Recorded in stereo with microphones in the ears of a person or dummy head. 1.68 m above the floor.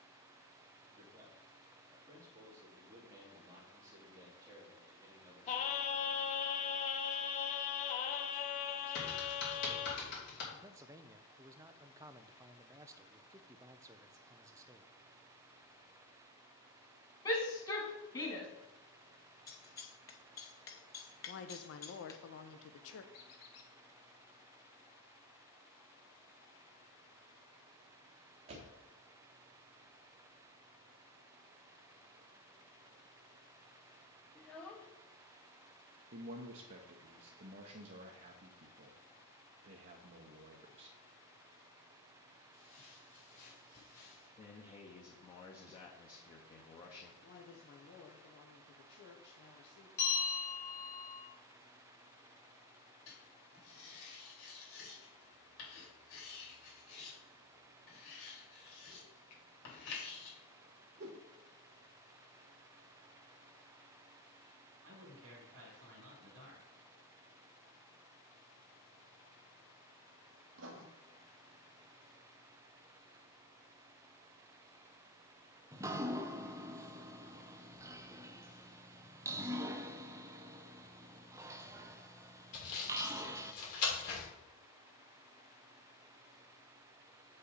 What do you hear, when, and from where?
1.0 s a man speaking: 20° right (ahead or behind), 2.5 m
5.5 s singing: 40° left (ahead or behind), 1.1 m
8.9 s typing on a keyboard: 60° left (ahead or behind), 3 m
10.5 s a man speaking: 20° right (ahead or behind), 0.5 m
17.2 s a shout: 25° left (ahead or behind), 1.6 m
19.5 s scissors: 15° left (ahead or behind), 1.0 m
21.3 s a woman speaking: 65° left (ahead or behind), 1.0 m
23.1 s a squeak: 45° left (ahead or behind), 1.0 m
28.5 s a door slam: 35° right (ahead or behind), 0.9 m
34.4 s a child speaking: 5° left (ahead or behind), 0.6 m
36.1 s a man speaking: 35° right (ahead or behind), 0.6 m
42.5 s footsteps: 30° left (ahead or behind), 2 m; by 44.3 s 55° left (ahead or behind), 3 m
44.4 s a man speaking: 25° left (ahead or behind), 0.7 m
47.2 s a woman speaking: 60° left (ahead or behind), 1.1 m
50.0 s a bell: 15° left (ahead or behind), 3 m
53.1 s writing: 75° left (ahead or behind), 3 m
59.3 s a finger snap: 35° left (ahead or behind), 4 m
61.0 s a whoosh: 50° right (ahead or behind), 0.9 m
64.8 s a man speaking: 80° right, 2.5 m
70.6 s writing: 70° right (ahead or behind), 1.3 m
75.7 s dripping: 20° right (ahead or behind), 0.6 m
82.5 s sawing: 50° left (ahead or behind), 3.5 m